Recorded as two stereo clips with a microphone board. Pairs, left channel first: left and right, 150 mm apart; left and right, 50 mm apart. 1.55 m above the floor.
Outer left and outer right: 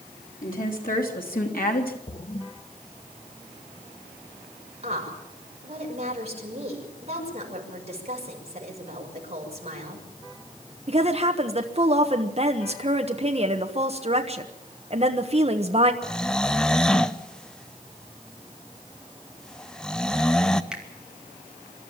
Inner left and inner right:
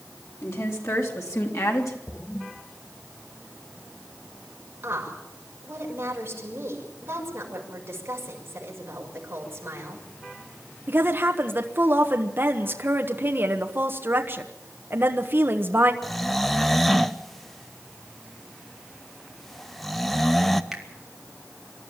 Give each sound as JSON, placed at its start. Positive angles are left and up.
{"t": 0.4, "sound": "a woman speaking", "side_deg": 70, "distance_m": 4.0}
{"t": 2.1, "sound": "a splash", "side_deg": 45, "distance_m": 0.9}
{"t": 4.8, "sound": "a woman speaking", "side_deg": -45, "distance_m": 6.0}
{"t": 10.9, "sound": "a woman speaking", "side_deg": -45, "distance_m": 1.3}
{"t": 16.0, "sound": "snoring", "side_deg": 5, "distance_m": 0.7}
{"t": 20.7, "sound": "a finger snap", "side_deg": -5, "distance_m": 2.5}